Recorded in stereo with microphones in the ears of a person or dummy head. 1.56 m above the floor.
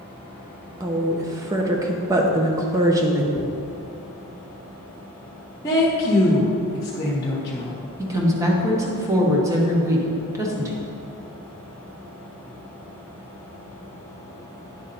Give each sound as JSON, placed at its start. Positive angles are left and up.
{"t": 0.8, "sound": "a woman speaking", "side_deg": -20, "distance_m": 0.8}
{"t": 3.4, "sound": "a dropped coin", "side_deg": 15, "distance_m": 1.0}
{"t": 5.6, "sound": "a woman speaking", "side_deg": 15, "distance_m": 1.2}
{"t": 8.0, "sound": "a woman speaking", "side_deg": -20, "distance_m": 1.2}